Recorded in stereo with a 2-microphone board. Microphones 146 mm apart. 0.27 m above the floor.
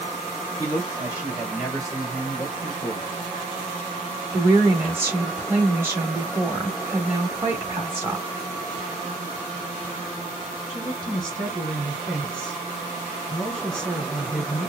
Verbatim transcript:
He looked as she had never seen him look before. The weariness she had plainly shown before had now quite passed off. She looked him steadily in the face, and all she said when he had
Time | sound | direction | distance
0.6 | a man speaking | 25° right (ahead or behind) | 1.8 m
4.3 | a woman speaking | 15° right (ahead or behind) | 1.1 m
10.7 | a woman speaking | 5° left (ahead or behind) | 1.2 m